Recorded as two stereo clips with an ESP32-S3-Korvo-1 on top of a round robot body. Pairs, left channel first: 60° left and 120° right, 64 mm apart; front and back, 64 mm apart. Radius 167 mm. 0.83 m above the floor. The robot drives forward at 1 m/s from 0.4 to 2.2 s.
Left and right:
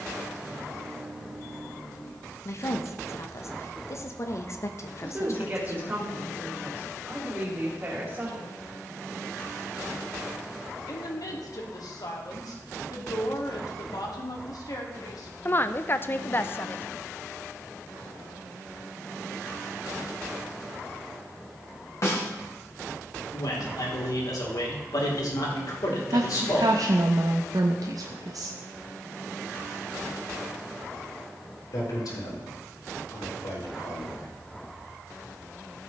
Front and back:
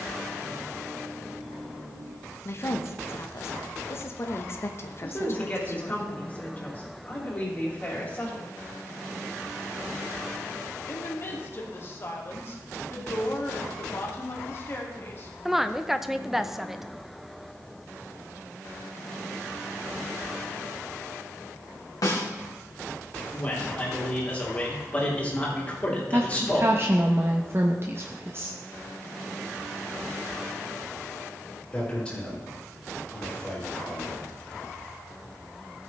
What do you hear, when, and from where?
2.5 s a woman speaking: 35° left, 1.1 m
5.0 s a woman speaking: 60° right, 3 m
10.9 s a woman speaking: 50° left, 2.5 m
15.4 s a woman speaking: 95° left, 0.8 m
22.0 s a snare drum: 20° left, 2.5 m
23.3 s a man speaking: 65° left, 3.5 m
26.1 s a woman speaking: 135° right, 0.9 m
31.7 s a man speaking: 70° left, 5 m